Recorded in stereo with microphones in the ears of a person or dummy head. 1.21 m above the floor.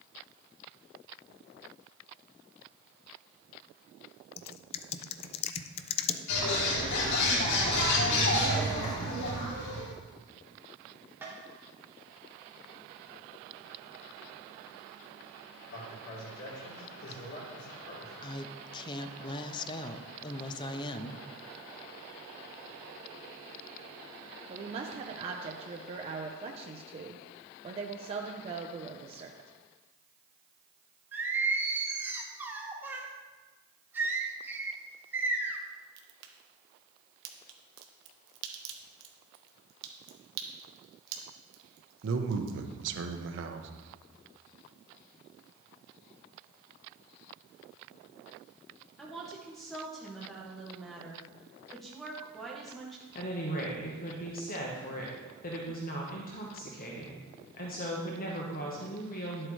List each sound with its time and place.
4.4 s typing on a keyboard: 35° left (ahead or behind), 0.6 m
6.3 s a bird: 65° left (ahead or behind), 3 m
11.2 s tapping: 15° right (ahead or behind), 2 m
15.7 s a man speaking: 75° left (ahead or behind), 3.5 m
18.2 s a woman speaking: 25° left (ahead or behind), 0.5 m
24.5 s a woman speaking: 30° right (ahead or behind), 0.7 m
31.1 s singing: 15° right (ahead or behind), 1.1 m
36.0 s a crack: 70° right (ahead or behind), 1.2 m
42.0 s a man speaking: 70° right (ahead or behind), 1.1 m
49.0 s a woman speaking: centre (ahead or behind), 1.7 m
53.1 s a woman speaking: 45° left (ahead or behind), 1.2 m